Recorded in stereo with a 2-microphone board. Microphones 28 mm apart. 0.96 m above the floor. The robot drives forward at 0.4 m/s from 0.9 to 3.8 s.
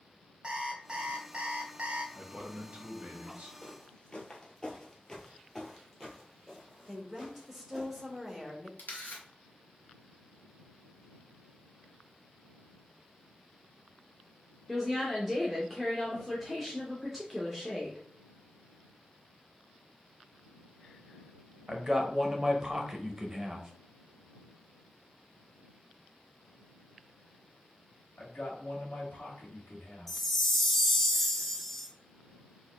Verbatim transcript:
I put them in two bins. They rent the still summer air. Josiana and David carried on a flirtation of a particular shade. I've got one in my pocket you can have. I've got one in my pocket you can have.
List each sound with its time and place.
0.4 s an alarm clock: 30° right (ahead or behind), 1.0 m; by 2.0 s 45° right (ahead or behind), 0.7 m
2.1 s a man speaking: 40° right (ahead or behind), 1.0 m; by 3.5 s 30° right (ahead or behind), 1.4 m
3.6 s footsteps: 35° left (ahead or behind), 1.2 m; by 7.9 s 10° right (ahead or behind), 2 m
6.9 s a woman speaking: 10° right (ahead or behind), 1.1 m
8.8 s a camera shutter: 75° left (ahead or behind), 1.0 m
14.7 s a woman speaking: 5° right (ahead or behind), 0.8 m
21.7 s a man speaking: 25° right (ahead or behind), 0.8 m
28.2 s a man speaking: 70° left (ahead or behind), 1.7 m
30.1 s a chime: 5° left (ahead or behind), 0.6 m